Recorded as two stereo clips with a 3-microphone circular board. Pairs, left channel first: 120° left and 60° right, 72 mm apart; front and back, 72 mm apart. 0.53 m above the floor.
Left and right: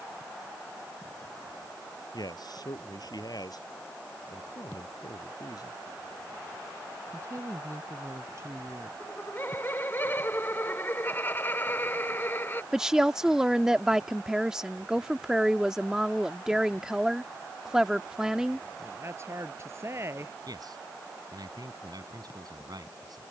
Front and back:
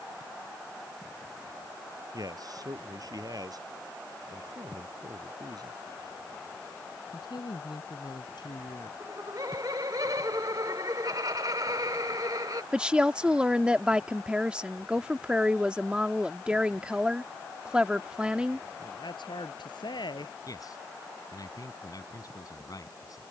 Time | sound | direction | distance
2.1 | a man speaking | 150° left | ?
7.1 | a woman speaking | 10° right | ?
9.0 | laughter | 175° left | ?
12.7 | a woman speaking | 125° right | ?
18.8 | a woman speaking | 5° right | ?
20.5 | a man speaking | 35° right | ?